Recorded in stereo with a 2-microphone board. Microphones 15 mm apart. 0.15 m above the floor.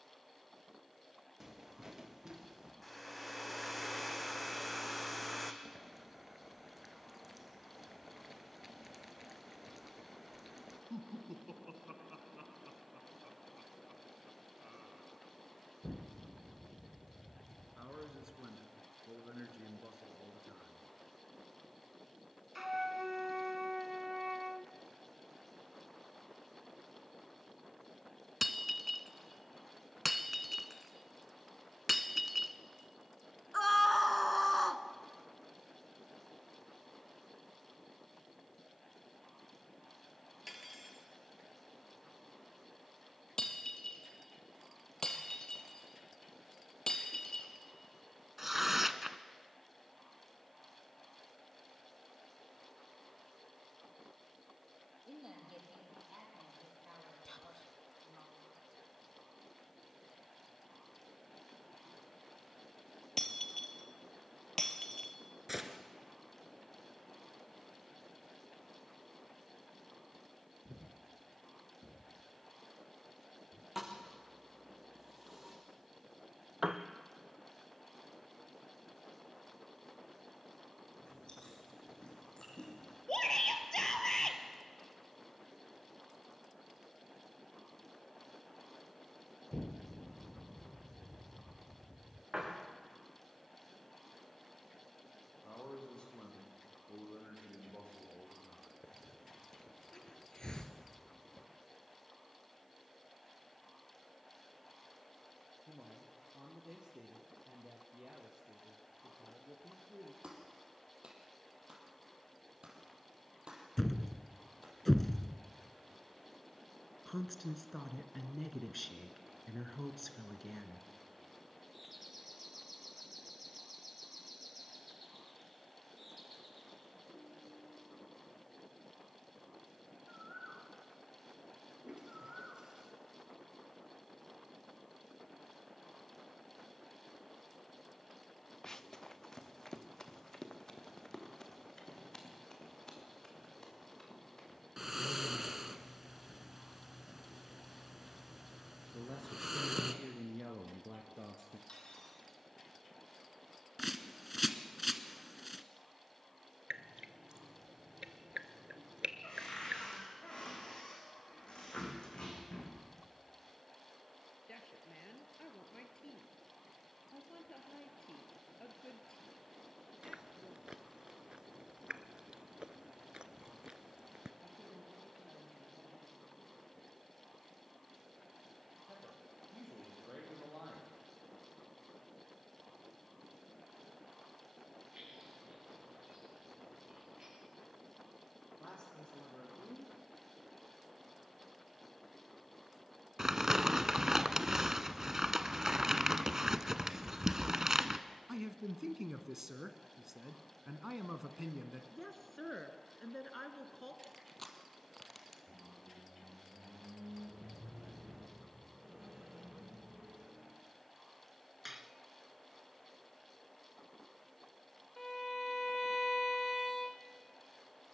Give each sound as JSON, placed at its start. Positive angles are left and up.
{"t": 1.4, "sound": "footsteps", "side_deg": -25, "distance_m": 3.5}
{"t": 2.8, "sound": "a hair dryer", "side_deg": 5, "distance_m": 2.5}
{"t": 5.6, "sound": "boiling", "side_deg": -5, "distance_m": 2.0}
{"t": 10.9, "sound": "laughter", "side_deg": -30, "distance_m": 1.4}
{"t": 15.8, "sound": "an explosion", "side_deg": 25, "distance_m": 1.0}
{"t": 17.8, "sound": "a man speaking", "side_deg": -30, "distance_m": 2.5}
{"t": 22.6, "sound": "a flute", "side_deg": -10, "distance_m": 0.6}
{"t": 28.4, "sound": "breaking glass", "side_deg": 0, "distance_m": 0.9}
{"t": 33.5, "sound": "a scream", "side_deg": 10, "distance_m": 1.5}
{"t": 40.5, "sound": "cutlery clinking", "side_deg": 0, "distance_m": 2.0}
{"t": 43.4, "sound": "breaking glass", "side_deg": 50, "distance_m": 2.5}
{"t": 48.4, "sound": "tearing paper", "side_deg": -15, "distance_m": 1.0}
{"t": 55.1, "sound": "a woman speaking", "side_deg": -35, "distance_m": 6.0}
{"t": 57.2, "sound": "whispering", "side_deg": 25, "distance_m": 1.4}
{"t": 63.2, "sound": "breaking glass", "side_deg": 30, "distance_m": 1.5}
{"t": 65.5, "sound": "a gunshot", "side_deg": -15, "distance_m": 1.7}
{"t": 70.7, "sound": "breathing", "side_deg": -35, "distance_m": 1.3}
{"t": 73.8, "sound": "a thud", "side_deg": -10, "distance_m": 4.5}
{"t": 76.6, "sound": "a piano", "side_deg": -45, "distance_m": 1.4}
{"t": 81.0, "sound": "chewing", "side_deg": 65, "distance_m": 6.0}
{"t": 83.1, "sound": "a shout", "side_deg": 40, "distance_m": 2.5}
{"t": 89.5, "sound": "an explosion", "side_deg": 55, "distance_m": 0.5}
{"t": 92.3, "sound": "a door slam", "side_deg": -45, "distance_m": 10.0}
{"t": 95.4, "sound": "a man speaking", "side_deg": 75, "distance_m": 6.5}
{"t": 98.8, "sound": "a hiss", "side_deg": 50, "distance_m": 1.9}
{"t": 105.7, "sound": "a man speaking", "side_deg": -40, "distance_m": 3.0}
{"t": 110.2, "sound": "a clap", "side_deg": -70, "distance_m": 5.0}
{"t": 113.8, "sound": "a thud", "side_deg": 20, "distance_m": 0.7}
{"t": 117.0, "sound": "a woman speaking", "side_deg": 0, "distance_m": 1.6}
{"t": 121.7, "sound": "a doorbell", "side_deg": -5, "distance_m": 8.5}
{"t": 127.1, "sound": "a ringtone", "side_deg": -10, "distance_m": 8.5}
{"t": 130.1, "sound": "a bird", "side_deg": -35, "distance_m": 3.5}
{"t": 131.8, "sound": "a toilet flushing", "side_deg": -45, "distance_m": 4.0}
{"t": 138.6, "sound": "running footsteps", "side_deg": 35, "distance_m": 1.0}
{"t": 144.8, "sound": "snoring", "side_deg": -20, "distance_m": 1.4}
{"t": 148.9, "sound": "a man speaking", "side_deg": 15, "distance_m": 1.9}
{"t": 151.7, "sound": "cutlery clinking", "side_deg": 60, "distance_m": 4.0}
{"t": 153.8, "sound": "a bird", "side_deg": -5, "distance_m": 1.1}
{"t": 156.7, "sound": "dripping", "side_deg": -55, "distance_m": 0.8}
{"t": 159.2, "sound": "a cupboard door", "side_deg": 80, "distance_m": 6.5}
{"t": 164.5, "sound": "a woman speaking", "side_deg": 50, "distance_m": 2.5}
{"t": 170.0, "sound": "chewing", "side_deg": -60, "distance_m": 0.7}
{"t": 174.4, "sound": "a woman speaking", "side_deg": -35, "distance_m": 7.0}
{"t": 178.9, "sound": "a man speaking", "side_deg": 20, "distance_m": 6.0}
{"t": 184.9, "sound": "keys jangling", "side_deg": -40, "distance_m": 9.5}
{"t": 188.6, "sound": "a man speaking", "side_deg": 60, "distance_m": 7.5}
{"t": 193.2, "sound": "crumpling", "side_deg": -35, "distance_m": 0.9}
{"t": 198.3, "sound": "a man speaking", "side_deg": -25, "distance_m": 1.4}
{"t": 201.9, "sound": "a woman speaking", "side_deg": 10, "distance_m": 1.7}
{"t": 204.0, "sound": "crushing", "side_deg": 15, "distance_m": 1.8}
{"t": 205.5, "sound": "a squeak", "side_deg": -25, "distance_m": 4.5}
{"t": 211.7, "sound": "dishes clattering", "side_deg": -15, "distance_m": 1.1}
{"t": 215.0, "sound": "a violin", "side_deg": 20, "distance_m": 2.5}